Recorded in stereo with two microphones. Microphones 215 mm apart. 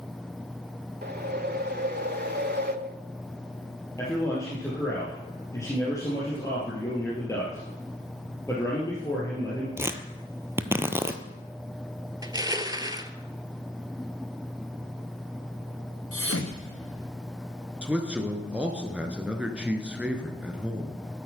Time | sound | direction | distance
1.0 | a whoosh | 50° right (ahead or behind) | 0.5 m
4.0 | a man speaking | 15° left (ahead or behind) | 3 m
9.8 | tearing paper | 10° right (ahead or behind) | 0.9 m
12.2 | crushing | 20° right (ahead or behind) | 0.7 m
16.1 | a thud | 85° left | 1.8 m
17.8 | a man speaking | 5° right (ahead or behind) | 1.7 m